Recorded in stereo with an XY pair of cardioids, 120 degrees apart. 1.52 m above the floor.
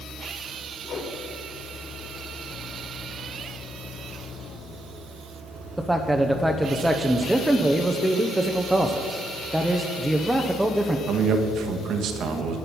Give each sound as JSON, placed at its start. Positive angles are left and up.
{"t": 0.8, "sound": "a whoosh", "azimuth_deg": 55, "distance_m": 3.5}
{"t": 5.8, "sound": "a man speaking", "azimuth_deg": -10, "distance_m": 0.7}
{"t": 11.1, "sound": "a man speaking", "azimuth_deg": -60, "distance_m": 1.2}